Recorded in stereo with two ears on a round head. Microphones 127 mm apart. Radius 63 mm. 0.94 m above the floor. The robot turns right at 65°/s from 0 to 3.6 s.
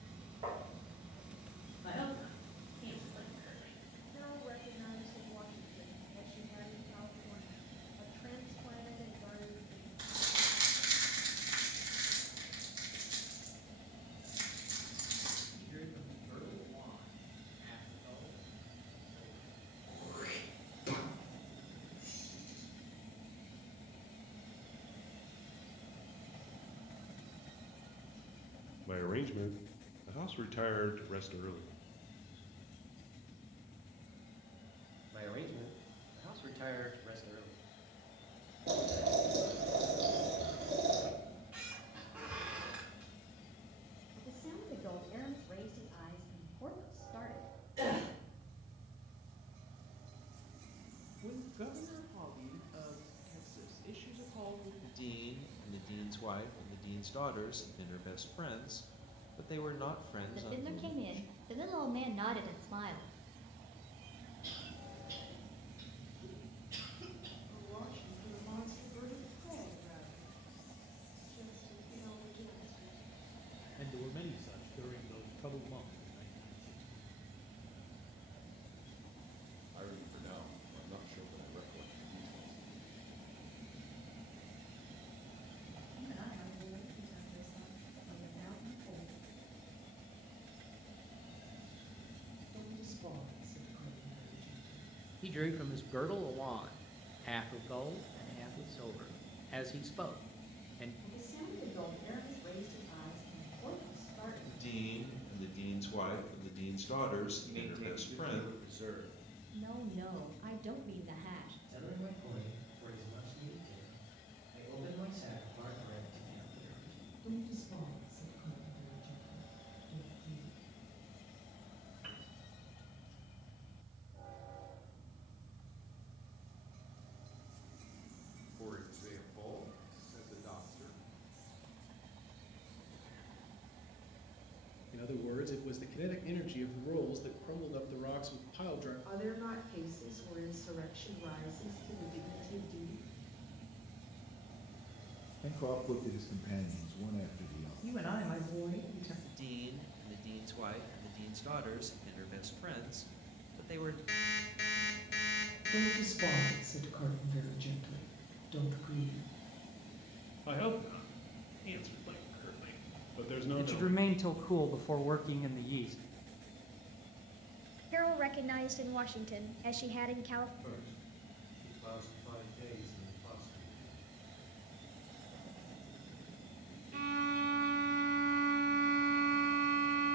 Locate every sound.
0.4 s tapping: 30° right (ahead or behind), 4 m; by 0.6 s 20° right (ahead or behind), 4 m
1.8 s a woman speaking: 65° left (ahead or behind), 1.6 m; by 3.8 s 45° right (ahead or behind), 1.6 m
4.1 s a woman speaking: 10° left (ahead or behind), 1.1 m
10.0 s crumpling: 30° right (ahead or behind), 2 m
15.6 s a man speaking: 30° right (ahead or behind), 4 m
19.9 s throat clearing: 65° left (ahead or behind), 2 m
22.0 s a squeak: 10° left (ahead or behind), 2.5 m
28.9 s a man speaking: 45° left (ahead or behind), 0.7 m
35.1 s a man speaking: 30° right (ahead or behind), 1.4 m
38.7 s boiling: 80° right, 2.0 m
41.2 s a squeak: 10° right (ahead or behind), 1.9 m
44.2 s a woman speaking: 10° left (ahead or behind), 1.2 m
47.8 s a gasp: 25° right (ahead or behind), 5 m
51.2 s a woman speaking: 45° right (ahead or behind), 1.2 m
54.8 s a man speaking: 30° left (ahead or behind), 0.7 m
60.2 s a woman speaking: 35° right (ahead or behind), 0.9 m
64.4 s a cough: 25° right (ahead or behind), 3 m
67.5 s a woman speaking: 10° left (ahead or behind), 2.5 m
73.8 s a man speaking: 15° left (ahead or behind), 0.6 m
79.7 s a man speaking: 35° right (ahead or behind), 1.2 m
86.0 s a woman speaking: 10° right (ahead or behind), 3.5 m
92.5 s a woman speaking: 35° right (ahead or behind), 2 m
95.2 s a man speaking: 5° left (ahead or behind), 0.6 m
101.0 s a woman speaking: 20° left (ahead or behind), 3 m
104.5 s a man speaking: 45° left (ahead or behind), 1.2 m
107.5 s a man speaking: 30° right (ahead or behind), 1.5 m
109.5 s a woman speaking: 55° right (ahead or behind), 1.4 m
111.7 s a man speaking: 45° right (ahead or behind), 3 m
117.2 s a woman speaking: 30° left (ahead or behind), 3.5 m
122.0 s a piano: 5° right (ahead or behind), 1.9 m
128.6 s a man speaking: 10° left (ahead or behind), 1.9 m
134.9 s a man speaking: 60° left (ahead or behind), 0.9 m
139.1 s a woman speaking: 5° left (ahead or behind), 2.5 m
145.4 s a man speaking: 25° left (ahead or behind), 0.7 m
147.8 s a woman speaking: 15° left (ahead or behind), 1.5 m
149.2 s a man speaking: 55° right (ahead or behind), 0.8 m
154.1 s an alarm clock: 80° left, 1.4 m
155.7 s a woman speaking: 35° left (ahead or behind), 1.8 m
160.5 s a woman speaking: 40° left (ahead or behind), 1.0 m
163.6 s a man speaking: 25° left (ahead or behind), 0.6 m
167.9 s a woman speaking: 55° right (ahead or behind), 0.5 m
170.6 s a man speaking: 20° left (ahead or behind), 3 m
176.9 s a violin: 60° right (ahead or behind), 1.0 m